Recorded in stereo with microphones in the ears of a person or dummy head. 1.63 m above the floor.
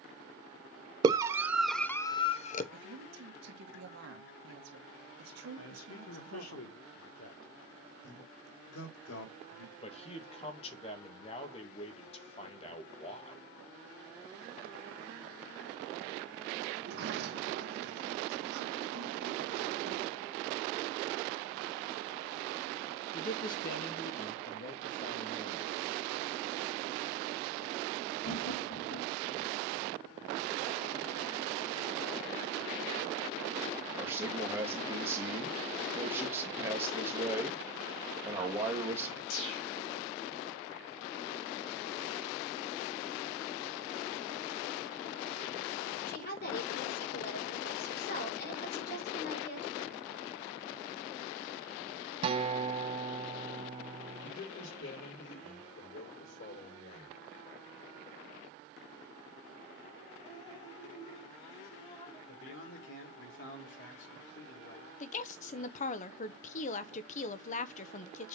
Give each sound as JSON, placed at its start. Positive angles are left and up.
{"t": 1.0, "sound": "a scream", "side_deg": -25, "distance_m": 1.5}
{"t": 2.7, "sound": "a woman speaking", "side_deg": -65, "distance_m": 2.0}
{"t": 5.6, "sound": "a man speaking", "side_deg": 75, "distance_m": 2.0}
{"t": 8.0, "sound": "a man speaking", "side_deg": 75, "distance_m": 3.0}
{"t": 9.8, "sound": "a man speaking", "side_deg": 35, "distance_m": 2.0}
{"t": 16.7, "sound": "a sliding door", "side_deg": -60, "distance_m": 1.3}
{"t": 23.1, "sound": "a man speaking", "side_deg": 50, "distance_m": 2.5}
{"t": 28.2, "sound": "laughter", "side_deg": 65, "distance_m": 5.0}
{"t": 34.0, "sound": "a man speaking", "side_deg": -15, "distance_m": 3.0}
{"t": 39.3, "sound": "a whoosh", "side_deg": 80, "distance_m": 5.0}
{"t": 46.0, "sound": "a woman speaking", "side_deg": 60, "distance_m": 5.5}
{"t": 52.2, "sound": "a guitar", "side_deg": -35, "distance_m": 0.6}
{"t": 54.2, "sound": "a man speaking", "side_deg": 65, "distance_m": 5.5}
{"t": 60.2, "sound": "dripping", "side_deg": 30, "distance_m": 2.5}
{"t": 62.3, "sound": "a man speaking", "side_deg": 70, "distance_m": 5.0}
{"t": 65.0, "sound": "a woman speaking", "side_deg": 45, "distance_m": 1.0}